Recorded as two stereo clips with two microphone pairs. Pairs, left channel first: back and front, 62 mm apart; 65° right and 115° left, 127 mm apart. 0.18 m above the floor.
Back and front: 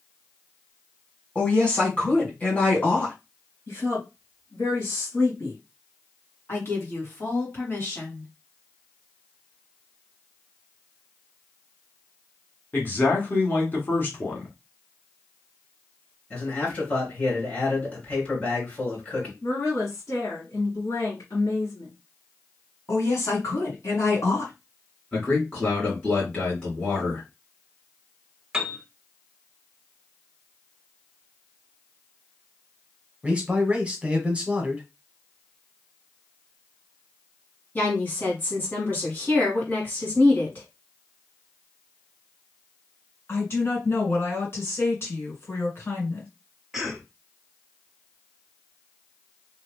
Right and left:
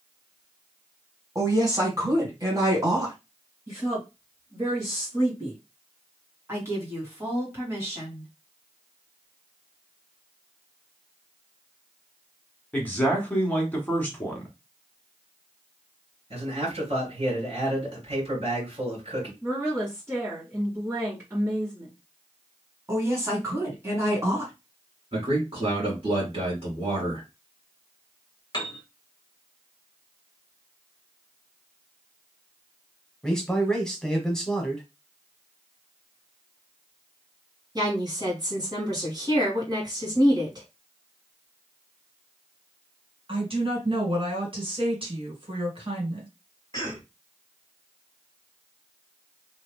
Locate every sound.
1.4 s a woman speaking: 140° left, 1.8 m
3.7 s a woman speaking: 160° left, 1.9 m
6.5 s a woman speaking: 175° left, 2 m
12.7 s a man speaking: 135° right, 1.5 m
16.3 s a man speaking: 125° left, 2.5 m
19.4 s a woman speaking: 170° right, 2.0 m
22.9 s a woman speaking: straight behind, 2.5 m
25.1 s a man speaking: 110° left, 2 m
28.5 s a piano: 70° right, 1.1 m
33.2 s a man speaking: 15° left, 1.2 m
37.8 s a woman speaking: 150° left, 2.0 m
43.3 s a woman speaking: 145° left, 2 m
46.7 s a cough: 80° right, 1.3 m